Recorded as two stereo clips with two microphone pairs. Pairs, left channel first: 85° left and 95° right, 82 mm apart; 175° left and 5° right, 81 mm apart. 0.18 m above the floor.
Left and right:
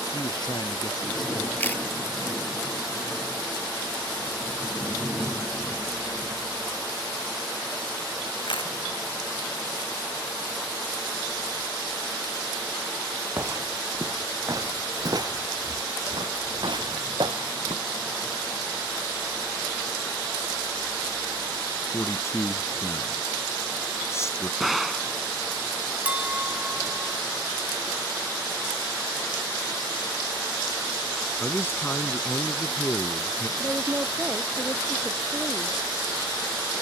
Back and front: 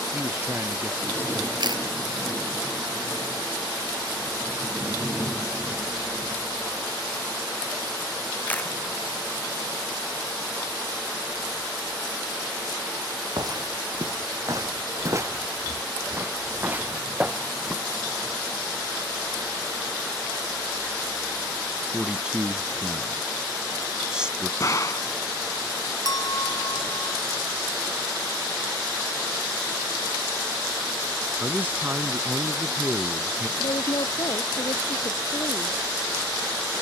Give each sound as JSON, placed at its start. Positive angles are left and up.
{"t": 0.1, "sound": "a man speaking", "azimuth_deg": 60}
{"t": 1.6, "sound": "a camera shutter", "azimuth_deg": 15}
{"t": 8.5, "sound": "a camera shutter", "azimuth_deg": 105}
{"t": 13.4, "sound": "footsteps", "azimuth_deg": -40}
{"t": 21.9, "sound": "a man speaking", "azimuth_deg": 70}
{"t": 24.6, "sound": "a gunshot", "azimuth_deg": 175}
{"t": 26.1, "sound": "a clink", "azimuth_deg": -165}
{"t": 31.4, "sound": "a man speaking", "azimuth_deg": 45}
{"t": 33.6, "sound": "a woman speaking", "azimuth_deg": -160}